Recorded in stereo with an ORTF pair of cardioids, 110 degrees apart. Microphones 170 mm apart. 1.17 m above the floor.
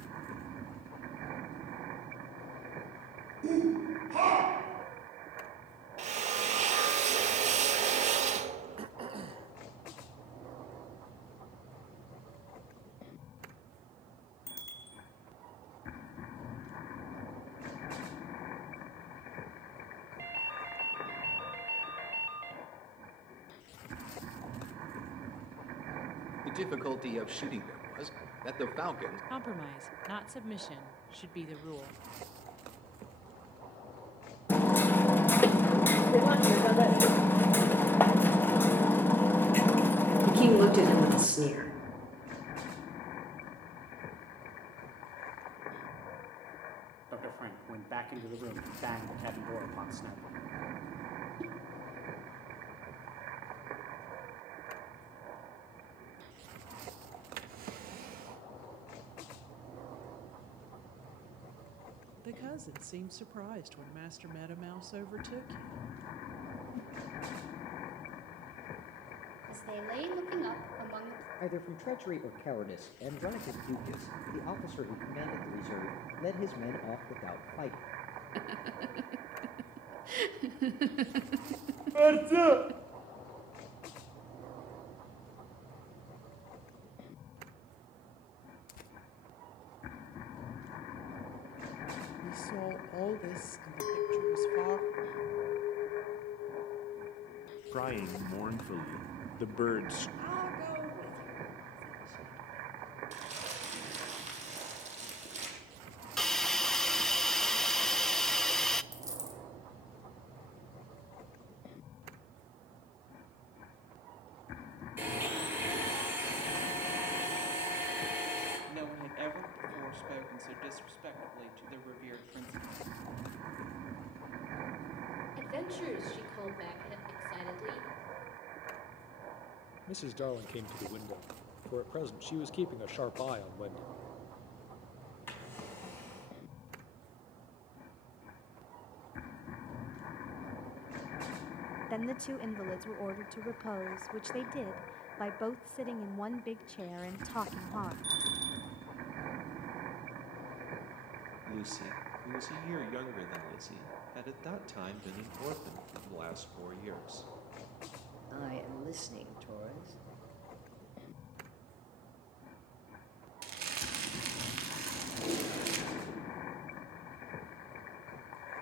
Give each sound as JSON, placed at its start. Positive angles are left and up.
{"t": 3.4, "sound": "a shout", "azimuth_deg": -45, "distance_m": 0.9}
{"t": 6.0, "sound": "a drill", "azimuth_deg": -40, "distance_m": 0.9}
{"t": 8.8, "sound": "throat clearing", "azimuth_deg": -35, "distance_m": 0.7}
{"t": 14.5, "sound": "a bicycle bell", "azimuth_deg": 15, "distance_m": 7.0}
{"t": 20.2, "sound": "a ringtone", "azimuth_deg": -15, "distance_m": 2.0}
{"t": 26.4, "sound": "a man speaking", "azimuth_deg": -5, "distance_m": 1.3}
{"t": 29.3, "sound": "a woman speaking", "azimuth_deg": 0, "distance_m": 0.6}
{"t": 34.5, "sound": "hammering", "azimuth_deg": 10, "distance_m": 0.8}
{"t": 40.3, "sound": "a woman speaking", "azimuth_deg": -10, "distance_m": 4.0}
{"t": 47.1, "sound": "a man speaking", "azimuth_deg": -20, "distance_m": 2.5}
{"t": 51.4, "sound": "a whoosh", "azimuth_deg": -25, "distance_m": 3.0}
{"t": 57.4, "sound": "a drawer", "azimuth_deg": -60, "distance_m": 0.8}
{"t": 62.2, "sound": "a woman speaking", "azimuth_deg": -55, "distance_m": 0.8}
{"t": 66.7, "sound": "a whoosh", "azimuth_deg": 70, "distance_m": 1.3}
{"t": 69.5, "sound": "a woman speaking", "azimuth_deg": -50, "distance_m": 2.0}
{"t": 71.4, "sound": "a man speaking", "azimuth_deg": 45, "distance_m": 0.7}
{"t": 78.3, "sound": "laughter", "azimuth_deg": -55, "distance_m": 1.2}
{"t": 82.0, "sound": "a scream", "azimuth_deg": -10, "distance_m": 0.6}
{"t": 88.7, "sound": "tearing paper", "azimuth_deg": 55, "distance_m": 0.9}
{"t": 92.2, "sound": "a woman speaking", "azimuth_deg": 55, "distance_m": 0.8}
{"t": 93.8, "sound": "a clink", "azimuth_deg": 55, "distance_m": 0.8}
{"t": 97.7, "sound": "a man speaking", "azimuth_deg": 50, "distance_m": 0.6}
{"t": 100.2, "sound": "a woman speaking", "azimuth_deg": -50, "distance_m": 3.0}
{"t": 103.1, "sound": "crumpling", "azimuth_deg": -40, "distance_m": 6.0}
{"t": 106.2, "sound": "a hiss", "azimuth_deg": 5, "distance_m": 0.6}
{"t": 108.9, "sound": "a dropped coin", "azimuth_deg": -20, "distance_m": 2.5}
{"t": 115.0, "sound": "a blender", "azimuth_deg": -10, "distance_m": 9.5}
{"t": 118.7, "sound": "a woman speaking", "azimuth_deg": -45, "distance_m": 1.8}
{"t": 125.4, "sound": "a woman speaking", "azimuth_deg": 0, "distance_m": 4.5}
{"t": 129.9, "sound": "a man speaking", "azimuth_deg": 40, "distance_m": 0.6}
{"t": 135.3, "sound": "a drawer", "azimuth_deg": 15, "distance_m": 4.5}
{"t": 141.9, "sound": "a woman speaking", "azimuth_deg": 5, "distance_m": 0.5}
{"t": 148.0, "sound": "a bell", "azimuth_deg": -20, "distance_m": 2.0}
{"t": 151.5, "sound": "a man speaking", "azimuth_deg": -50, "distance_m": 1.3}
{"t": 158.3, "sound": "a man speaking", "azimuth_deg": -45, "distance_m": 1.6}
{"t": 163.4, "sound": "crumpling", "azimuth_deg": -60, "distance_m": 2.5}
{"t": 165.2, "sound": "a gunshot", "azimuth_deg": 15, "distance_m": 7.0}